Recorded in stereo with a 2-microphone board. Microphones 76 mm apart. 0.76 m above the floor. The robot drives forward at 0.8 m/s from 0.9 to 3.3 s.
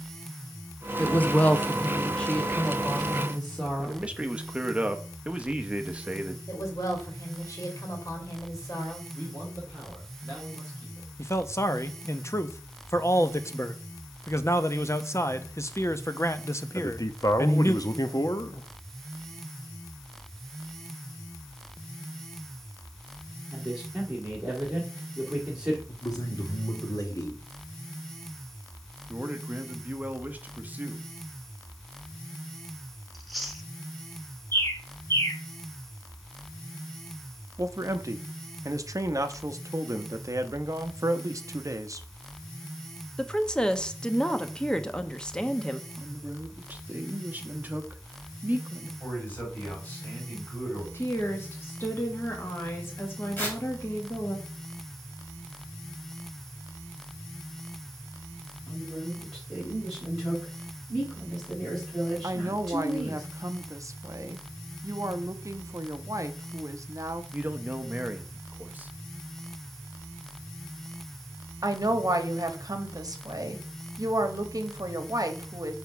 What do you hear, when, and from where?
1.0 s a woman speaking: 20° left (ahead or behind), 0.6 m; by 4.0 s 10° left (ahead or behind), 1.8 m
3.8 s a man speaking: 15° right (ahead or behind), 0.7 m
6.5 s a woman speaking: 45° left (ahead or behind), 2.5 m
9.1 s a man speaking: 15° left (ahead or behind), 2.5 m
11.2 s a man speaking: 40° left (ahead or behind), 0.6 m
16.8 s a man speaking: 50° left (ahead or behind), 0.7 m
23.5 s a man speaking: 15° right (ahead or behind), 1.9 m
25.9 s a man speaking: 55° left (ahead or behind), 2 m
29.1 s a man speaking: 20° right (ahead or behind), 0.8 m
33.1 s chewing: centre (ahead or behind), 1.4 m
34.5 s a bird: 35° left (ahead or behind), 2.0 m
37.6 s a man speaking: 45° right (ahead or behind), 0.7 m
43.2 s a woman speaking: 10° left (ahead or behind), 0.6 m
46.0 s a woman speaking: 25° right (ahead or behind), 1.0 m
49.0 s a man speaking: 20° left (ahead or behind), 4.5 m
50.9 s a woman speaking: 30° left (ahead or behind), 1.5 m
53.4 s tearing paper: 20° left (ahead or behind), 3.5 m
58.7 s a woman speaking: centre (ahead or behind), 3 m
62.2 s a woman speaking: 45° right (ahead or behind), 0.7 m
67.3 s a man speaking: 25° right (ahead or behind), 0.6 m
71.6 s a woman speaking: 55° right (ahead or behind), 1.0 m